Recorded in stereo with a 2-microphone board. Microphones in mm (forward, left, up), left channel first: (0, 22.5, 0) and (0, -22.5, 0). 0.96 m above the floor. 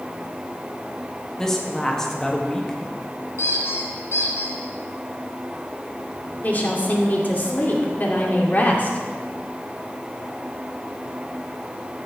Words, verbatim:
This lasts about a week. They shall sing me to sleep, that I may rest.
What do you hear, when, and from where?
1.4 s a woman speaking: 10° left (ahead or behind), 1.7 m
3.4 s a squeak: 70° left (ahead or behind), 1.9 m
6.4 s a woman speaking: 40° left (ahead or behind), 2 m